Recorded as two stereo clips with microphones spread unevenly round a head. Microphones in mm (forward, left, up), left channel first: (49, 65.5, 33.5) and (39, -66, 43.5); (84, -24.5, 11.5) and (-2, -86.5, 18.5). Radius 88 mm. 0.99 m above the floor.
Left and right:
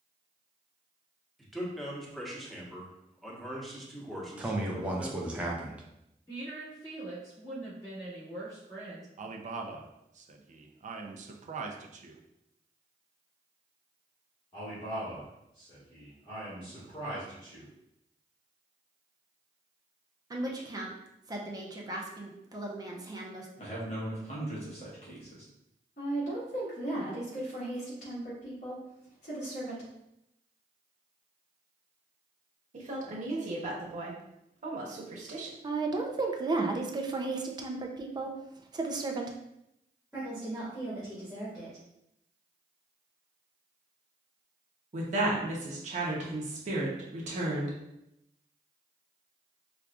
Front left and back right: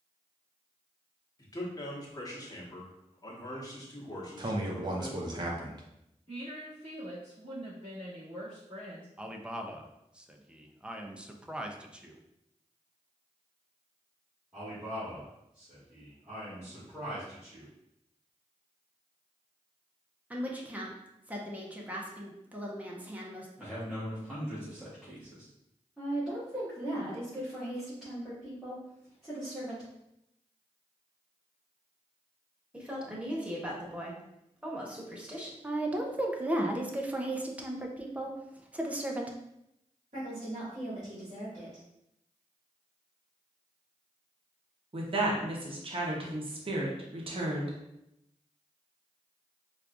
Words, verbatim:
He took down his precious hamper, unharnessed his two horses, Tell me and at rode once them what has home. happened. Peter and Felix wouldn't have been any worse friends. Ali Baba, said he, I am surprised at you. Ali Baba, said he, I am surprised at you. On which account? Said the Major, grasping the little man's hand most. I have known of hundreds of such cases. I don't think that is good for hasty-tempered people, said the servant. He felt uneasy about the boy, almost superstitious. I don't think that is good for hasty-tempered people, said the servant. Freckles did not feel that he deserved it. With that, Missus Chatterton's spirit returned.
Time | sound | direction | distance
1.4 | a man speaking | straight ahead | 1.1 m
4.4 | a man speaking | 175° right | 0.6 m
6.3 | a woman speaking | 155° left | 1.8 m
9.2 | a man speaking | 60° right | 0.6 m
14.5 | a man speaking | 135° left | 1.6 m
20.3 | a woman speaking | 85° right | 0.7 m
23.6 | a man speaking | 130° left | 1.0 m
26.0 | a woman speaking | 125° left | 1.4 m
32.7 | a woman speaking | 65° right | 1.2 m
35.6 | a woman speaking | 75° right | 0.5 m
40.1 | a woman speaking | 175° left | 1.7 m
44.9 | a woman speaking | 120° right | 0.9 m